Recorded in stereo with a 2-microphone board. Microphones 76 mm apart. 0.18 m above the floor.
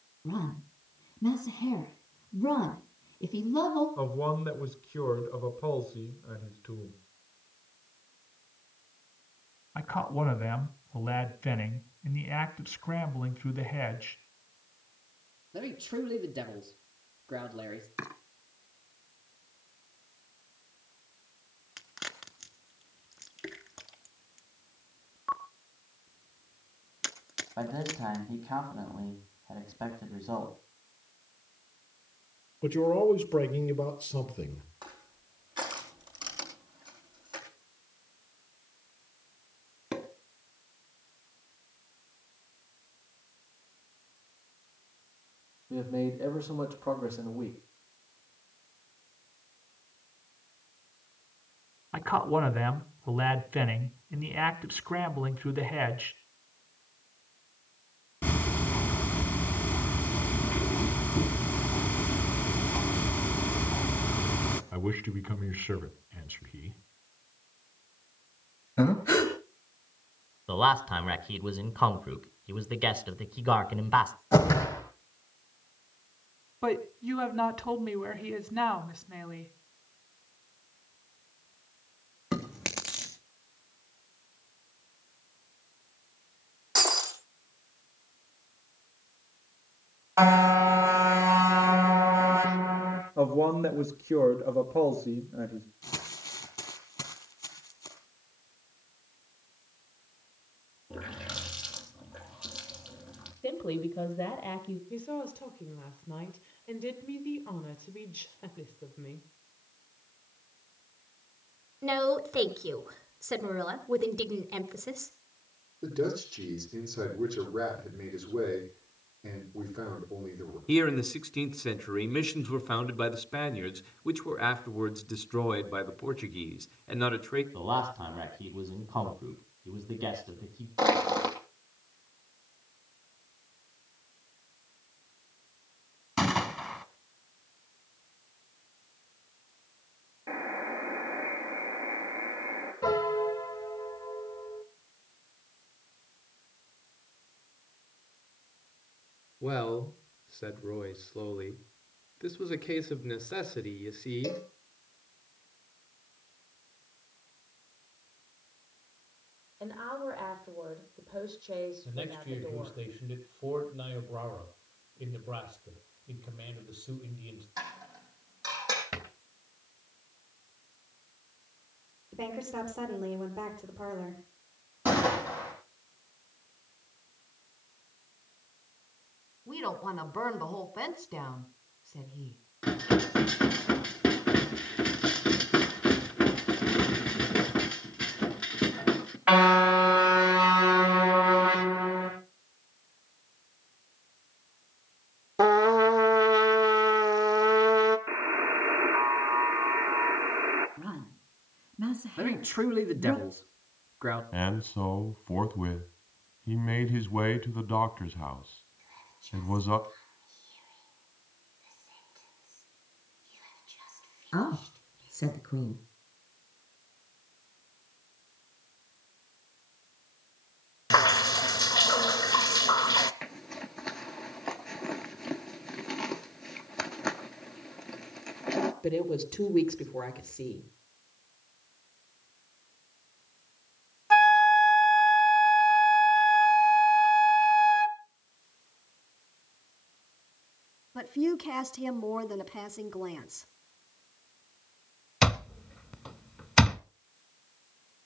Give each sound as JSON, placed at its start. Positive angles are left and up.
{"t": 0.2, "sound": "a woman speaking", "side_deg": 40, "distance_m": 4.0}
{"t": 4.0, "sound": "a man speaking", "side_deg": 20, "distance_m": 1.7}
{"t": 9.8, "sound": "a man speaking", "side_deg": 20, "distance_m": 1.6}
{"t": 15.5, "sound": "a man speaking", "side_deg": -70, "distance_m": 3.0}
{"t": 18.0, "sound": "chopping", "side_deg": -35, "distance_m": 2.5}
{"t": 21.8, "sound": "a crack", "side_deg": -5, "distance_m": 1.2}
{"t": 27.6, "sound": "a man speaking", "side_deg": -55, "distance_m": 7.5}
{"t": 32.6, "sound": "a man speaking", "side_deg": 20, "distance_m": 3.5}
{"t": 34.8, "sound": "crushing", "side_deg": -80, "distance_m": 4.0}
{"t": 39.9, "sound": "a pop", "side_deg": -10, "distance_m": 1.5}
{"t": 45.7, "sound": "a man speaking", "side_deg": -30, "distance_m": 5.0}
{"t": 51.9, "sound": "a man speaking", "side_deg": -25, "distance_m": 1.3}
{"t": 58.2, "sound": "ticking", "side_deg": 25, "distance_m": 0.6}
{"t": 64.7, "sound": "a man speaking", "side_deg": -25, "distance_m": 1.2}
{"t": 68.8, "sound": "breathing", "side_deg": 30, "distance_m": 3.5}
{"t": 70.5, "sound": "a man speaking", "side_deg": -15, "distance_m": 1.1}
{"t": 74.3, "sound": "a whoosh", "side_deg": 30, "distance_m": 5.0}
{"t": 76.6, "sound": "a woman speaking", "side_deg": -10, "distance_m": 1.5}
{"t": 82.3, "sound": "chewing", "side_deg": -10, "distance_m": 3.0}
{"t": 86.8, "sound": "breaking glass", "side_deg": -80, "distance_m": 4.5}
{"t": 90.2, "sound": "a car horn", "side_deg": -40, "distance_m": 6.0}
{"t": 93.2, "sound": "a man speaking", "side_deg": -40, "distance_m": 2.5}
{"t": 95.8, "sound": "crumpling", "side_deg": 40, "distance_m": 3.5}
{"t": 100.9, "sound": "a running tap", "side_deg": -10, "distance_m": 3.5}
{"t": 103.4, "sound": "a woman speaking", "side_deg": 30, "distance_m": 3.5}
{"t": 104.9, "sound": "a woman speaking", "side_deg": 20, "distance_m": 3.5}
{"t": 111.8, "sound": "a woman speaking", "side_deg": -45, "distance_m": 1.9}
{"t": 115.8, "sound": "a man speaking", "side_deg": -80, "distance_m": 9.5}
{"t": 120.7, "sound": "a man speaking", "side_deg": 5, "distance_m": 1.8}
{"t": 127.5, "sound": "a man speaking", "side_deg": -55, "distance_m": 7.0}
{"t": 130.8, "sound": "crushing", "side_deg": -60, "distance_m": 2.5}
{"t": 136.2, "sound": "a gunshot", "side_deg": -5, "distance_m": 1.1}
{"t": 140.3, "sound": "a buzzer", "side_deg": -60, "distance_m": 4.0}
{"t": 142.8, "sound": "a piano", "side_deg": 50, "distance_m": 0.9}
{"t": 149.4, "sound": "a man speaking", "side_deg": 15, "distance_m": 2.5}
{"t": 154.2, "sound": "a cowbell", "side_deg": 45, "distance_m": 5.0}
{"t": 159.6, "sound": "a woman speaking", "side_deg": -65, "distance_m": 6.5}
{"t": 161.8, "sound": "a man speaking", "side_deg": -60, "distance_m": 6.0}
{"t": 167.6, "sound": "dishes clattering", "side_deg": -55, "distance_m": 5.5}
{"t": 168.9, "sound": "a cupboard door", "side_deg": -45, "distance_m": 2.5}
{"t": 172.1, "sound": "a woman speaking", "side_deg": -65, "distance_m": 5.5}
{"t": 174.8, "sound": "a gunshot", "side_deg": -25, "distance_m": 8.0}
{"t": 179.5, "sound": "a woman speaking", "side_deg": 15, "distance_m": 1.6}
{"t": 182.6, "sound": "dishes clattering", "side_deg": 15, "distance_m": 1.7}
{"t": 189.3, "sound": "a car horn", "side_deg": -20, "distance_m": 9.5}
{"t": 195.4, "sound": "a trumpet", "side_deg": -60, "distance_m": 1.3}
{"t": 198.1, "sound": "a buzzer", "side_deg": -50, "distance_m": 1.1}
{"t": 200.8, "sound": "a woman speaking", "side_deg": -20, "distance_m": 2.0}
{"t": 202.2, "sound": "a man speaking", "side_deg": -30, "distance_m": 1.5}
{"t": 204.3, "sound": "a man speaking", "side_deg": 20, "distance_m": 1.0}
{"t": 208.8, "sound": "whispering", "side_deg": -60, "distance_m": 4.0}
{"t": 214.3, "sound": "a woman speaking", "side_deg": 45, "distance_m": 3.0}
{"t": 220.9, "sound": "dripping", "side_deg": 60, "distance_m": 0.7}
{"t": 223.2, "sound": "a zipper", "side_deg": 5, "distance_m": 1.0}
{"t": 228.8, "sound": "a woman speaking", "side_deg": 15, "distance_m": 4.0}
{"t": 234.1, "sound": "a flute", "side_deg": 10, "distance_m": 1.0}
{"t": 240.9, "sound": "a woman speaking", "side_deg": -5, "distance_m": 1.1}
{"t": 245.2, "sound": "an alarm clock", "side_deg": 5, "distance_m": 0.6}